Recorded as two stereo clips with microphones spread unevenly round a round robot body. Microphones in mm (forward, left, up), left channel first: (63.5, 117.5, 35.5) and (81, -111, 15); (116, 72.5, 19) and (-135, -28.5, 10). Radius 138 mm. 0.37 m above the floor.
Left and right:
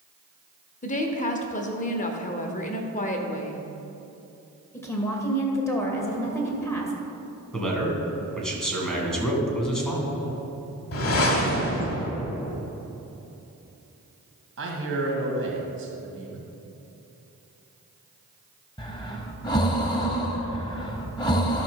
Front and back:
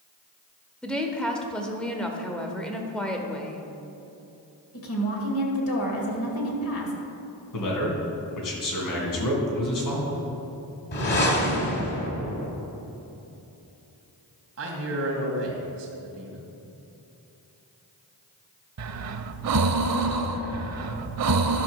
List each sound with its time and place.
0.8 s a woman speaking: 110° left, 1.0 m
4.7 s a woman speaking: 15° left, 2.0 m
7.5 s a man speaking: 5° left, 2.5 m
10.9 s a whoosh: 75° left, 1.4 m
14.6 s a man speaking: 120° right, 2 m
18.8 s breathing: 170° left, 0.5 m